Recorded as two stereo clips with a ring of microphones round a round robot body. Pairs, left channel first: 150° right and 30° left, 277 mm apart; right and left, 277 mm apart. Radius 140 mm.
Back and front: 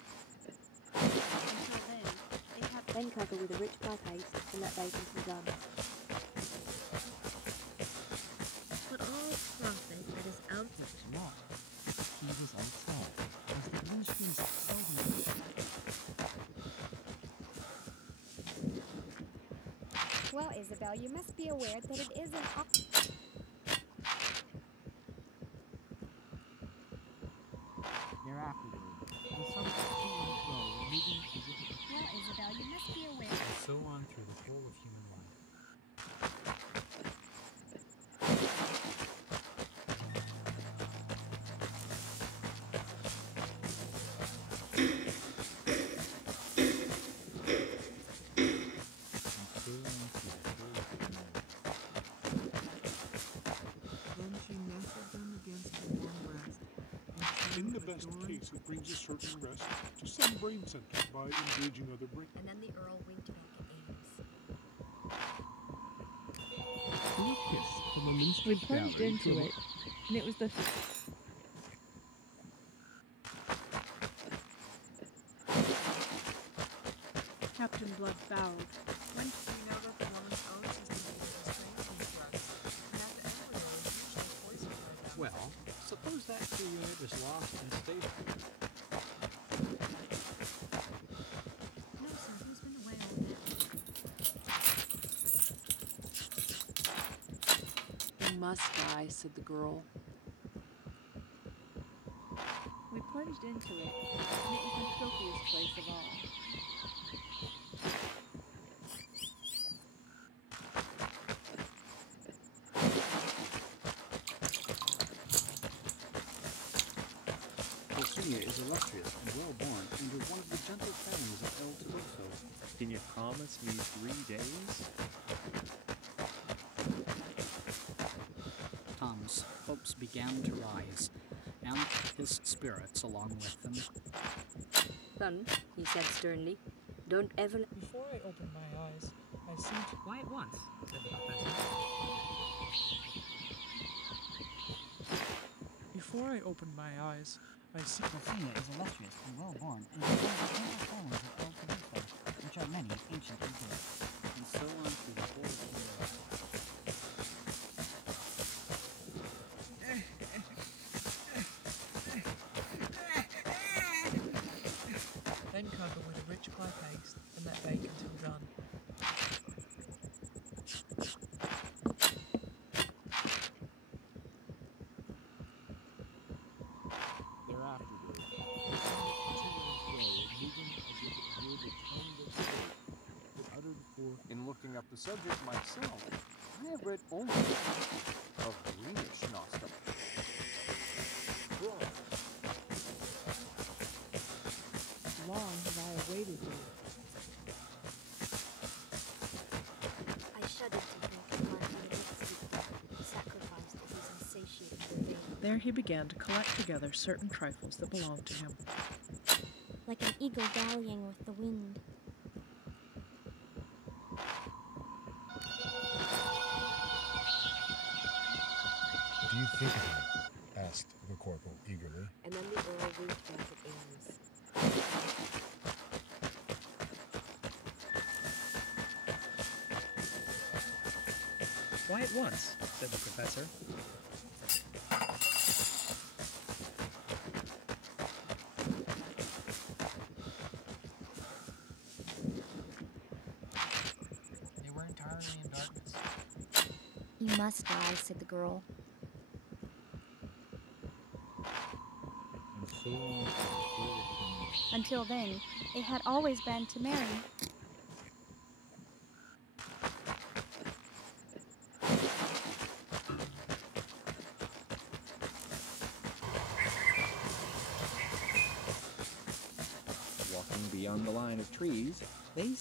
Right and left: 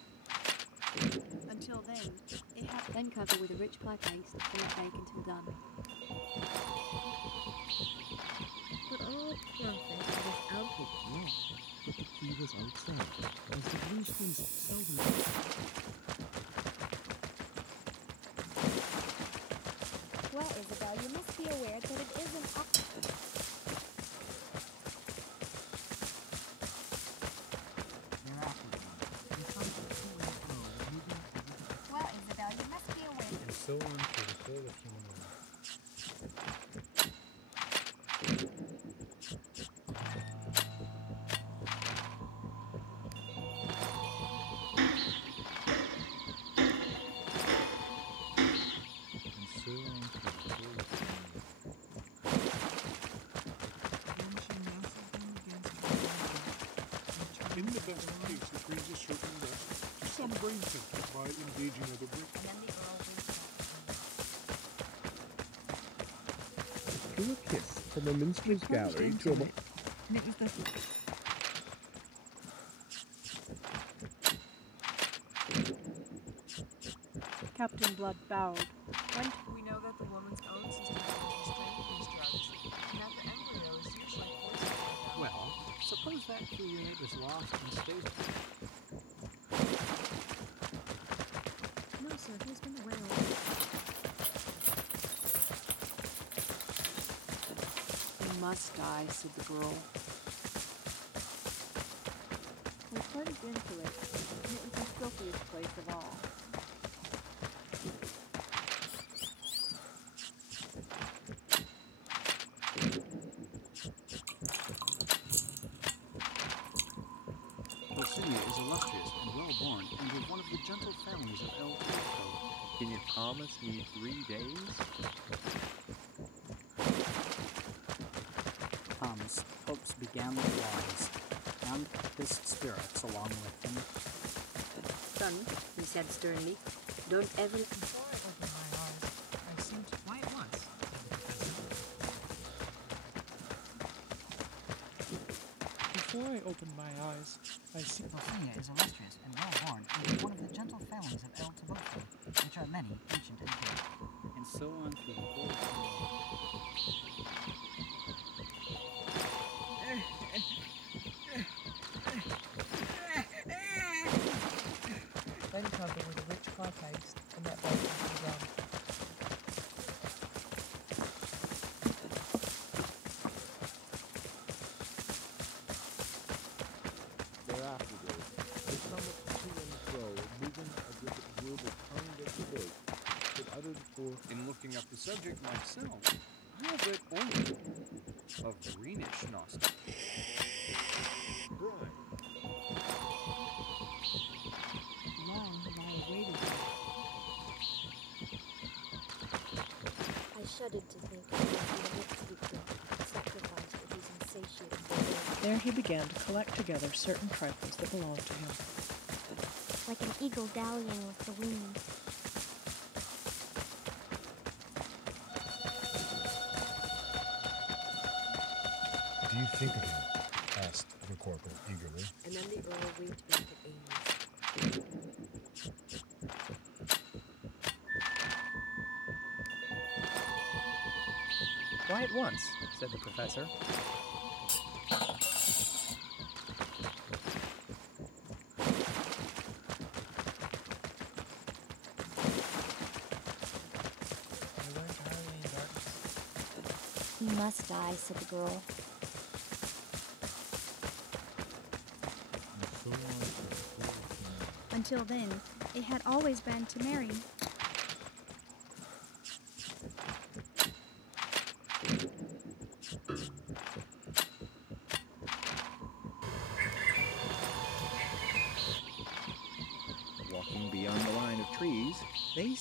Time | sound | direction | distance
1.5 | a woman speaking | 115° right | ?
2.9 | a woman speaking | 70° right | ?
8.9 | a woman speaking | 25° right | ?
10.8 | a woman speaking | 135° right | ?
14.1 | a hiss | 60° left | ?
20.3 | a woman speaking | 30° right | ?
22.7 | dishes clattering | 60° left | ?
28.2 | a man speaking | 60° right | ?
31.9 | a woman speaking | 90° right | ?
33.4 | a man speaking | 140° right | ?
39.9 | a microwave | 115° right | ?
44.8 | ticking | 95° left | ?
49.4 | a man speaking | 150° left | ?
54.1 | a woman speaking | 110° left | ?
57.5 | a man speaking | 150° left | ?
62.4 | a woman speaking | 110° right | ?
67.0 | a man speaking | straight behind | ?
68.5 | a woman speaking | 65° right | ?
70.7 | cutlery clinking | 5° right | ?
77.5 | a woman speaking | 170° left | ?
79.5 | a woman speaking | 115° right | ?
85.2 | a man speaking | 65° left | ?
92.0 | a woman speaking | 170° right | ?
93.5 | keys jangling | 5° left | ?
98.2 | a woman speaking | 70° left | ?
102.9 | a woman speaking | 10° right | ?
108.9 | a siren | 85° right | ?
114.3 | dripping | 10° left | ?
118.0 | a man speaking | 105° right | ?
122.8 | a man speaking | 10° left | ?
129.0 | a man speaking | 10° right | ?
135.2 | a woman speaking | 60° left | ?
137.8 | a woman speaking | 85° right | ?
140.1 | a man speaking | 115° left | ?
145.9 | a woman speaking | 30° left | ?
148.1 | a man speaking | 80° right | ?
154.3 | a man speaking | 45° left | ?
159.8 | crying | 5° left | ?
165.5 | a woman speaking | 10° right | ?
171.0 | footsteps | 105° left | ?
177.5 | a man speaking | 5° right | ?
184.3 | a man speaking | 135° left | ?
189.8 | a blender | 155° left | ?
191.6 | a man speaking | 40° right | ?
195.2 | a woman speaking | 50° right | ?
200.3 | a woman speaking | 15° left | ?
205.4 | a woman speaking | 135° right | ?
209.9 | a woman speaking | 10° left | ?
215.3 | a violin | 20° right | ?
219.3 | a man speaking | 150° left | ?
222.2 | a woman speaking | 35° right | ?
227.9 | a flute | straight behind | ?
231.9 | a man speaking | 165° right | ?
234.5 | a clunk | 165° right | ?
244.6 | a man speaking | 155° right | ?
247.2 | a woman speaking | 40° left | ?
252.5 | a man speaking | 100° left | ?
254.7 | a woman speaking | 55° right | ?
257.4 | a camera shutter | 35° right | ?
263.1 | a piano | straight behind | ?
266.2 | a bird | 45° left | ?
270.2 | a man speaking | 105° right | ?